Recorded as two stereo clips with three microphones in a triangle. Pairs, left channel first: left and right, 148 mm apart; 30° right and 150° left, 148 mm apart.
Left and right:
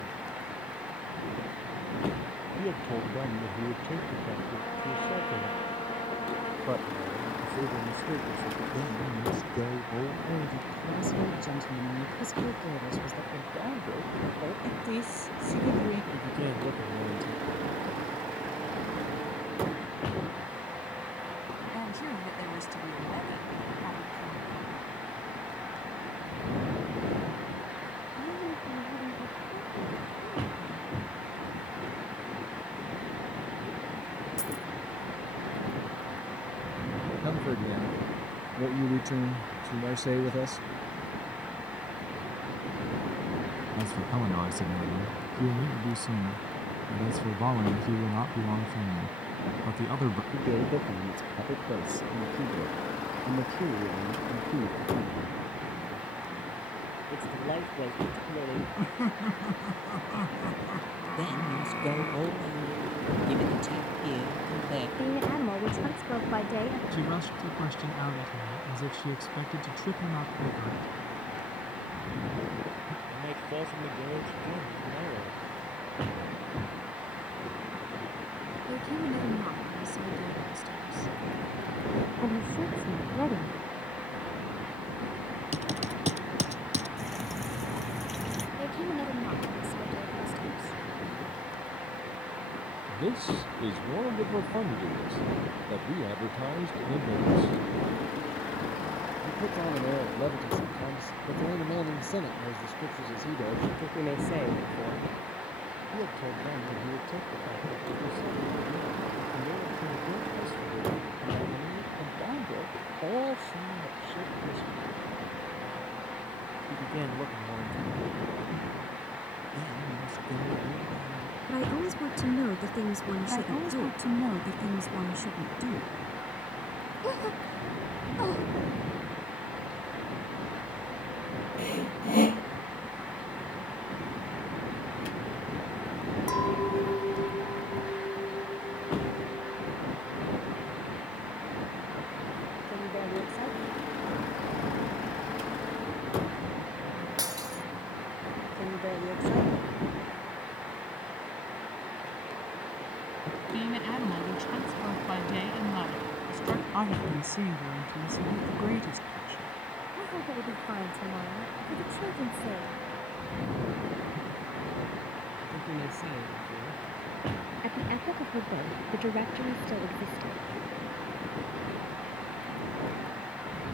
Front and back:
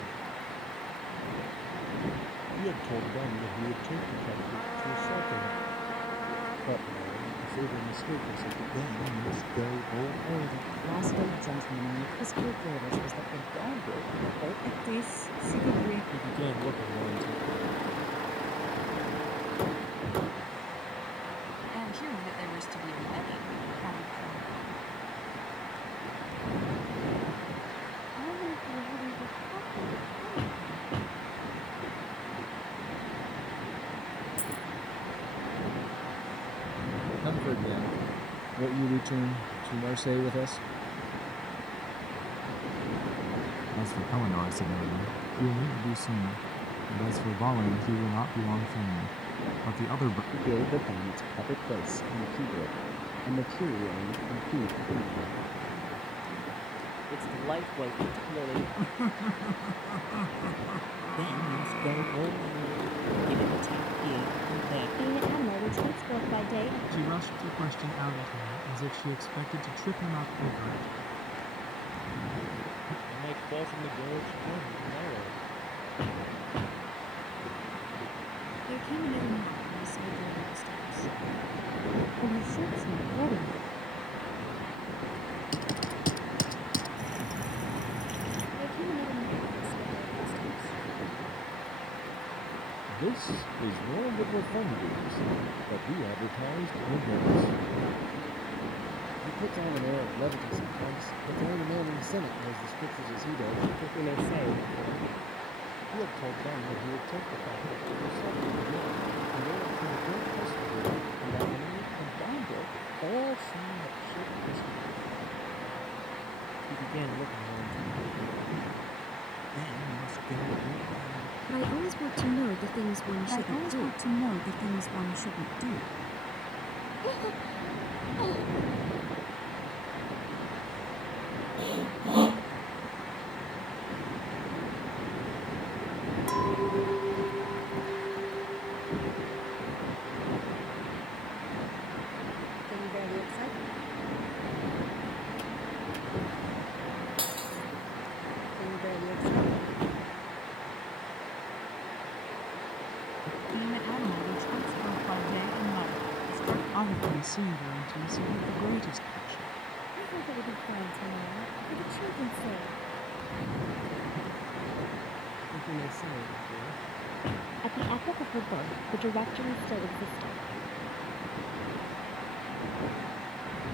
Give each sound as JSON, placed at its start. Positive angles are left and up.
{"t": 2.6, "sound": "a man speaking", "azimuth_deg": 10}
{"t": 4.5, "sound": "a trumpet", "azimuth_deg": 40}
{"t": 6.7, "sound": "a man speaking", "azimuth_deg": -15}
{"t": 8.7, "sound": "a man speaking", "azimuth_deg": 30}
{"t": 10.2, "sound": "a woman speaking", "azimuth_deg": 75}
{"t": 13.3, "sound": "a man speaking", "azimuth_deg": -140}
{"t": 14.6, "sound": "a woman speaking", "azimuth_deg": 45}
{"t": 16.1, "sound": "a man speaking", "azimuth_deg": -80}
{"t": 21.7, "sound": "a woman speaking", "azimuth_deg": 75}
{"t": 28.1, "sound": "a woman speaking", "azimuth_deg": 60}
{"t": 34.4, "sound": "a dropped coin", "azimuth_deg": 20}
{"t": 37.2, "sound": "a man speaking", "azimuth_deg": -150}
{"t": 43.8, "sound": "a man speaking", "azimuth_deg": -70}
{"t": 50.3, "sound": "a man speaking", "azimuth_deg": -115}
{"t": 57.1, "sound": "a man speaking", "azimuth_deg": 65}
{"t": 58.8, "sound": "laughter", "azimuth_deg": 30}
{"t": 61.2, "sound": "a man speaking", "azimuth_deg": -175}
{"t": 65.0, "sound": "a woman speaking", "azimuth_deg": 15}
{"t": 66.9, "sound": "a man speaking", "azimuth_deg": 115}
{"t": 73.1, "sound": "a man speaking", "azimuth_deg": -65}
{"t": 78.7, "sound": "a woman speaking", "azimuth_deg": -35}
{"t": 82.2, "sound": "a woman speaking", "azimuth_deg": 10}
{"t": 85.5, "sound": "typing on a keyboard", "azimuth_deg": -50}
{"t": 87.0, "sound": "dripping", "azimuth_deg": 180}
{"t": 88.6, "sound": "a woman speaking", "azimuth_deg": 180}
{"t": 92.9, "sound": "a man speaking", "azimuth_deg": -40}
{"t": 99.2, "sound": "a man speaking", "azimuth_deg": 140}
{"t": 103.7, "sound": "a man speaking", "azimuth_deg": 0}
{"t": 105.9, "sound": "a man speaking", "azimuth_deg": -90}
{"t": 112.0, "sound": "a man speaking", "azimuth_deg": -45}
{"t": 116.7, "sound": "a man speaking", "azimuth_deg": -10}
{"t": 119.5, "sound": "a man speaking", "azimuth_deg": -110}
{"t": 121.5, "sound": "a woman speaking", "azimuth_deg": 25}
{"t": 123.3, "sound": "a woman speaking", "azimuth_deg": -55}
{"t": 127.0, "sound": "a gasp", "azimuth_deg": 15}
{"t": 131.6, "sound": "sawing", "azimuth_deg": 95}
{"t": 136.3, "sound": "a clink", "azimuth_deg": 55}
{"t": 142.7, "sound": "a woman speaking", "azimuth_deg": 130}
{"t": 147.2, "sound": "breaking glass", "azimuth_deg": -155}
{"t": 148.6, "sound": "a woman speaking", "azimuth_deg": -20}
{"t": 153.5, "sound": "a woman speaking", "azimuth_deg": 10}
{"t": 156.7, "sound": "a woman speaking", "azimuth_deg": -30}
{"t": 160.0, "sound": "a woman speaking", "azimuth_deg": -15}
{"t": 165.4, "sound": "a man speaking", "azimuth_deg": -85}
{"t": 167.6, "sound": "a woman speaking", "azimuth_deg": -80}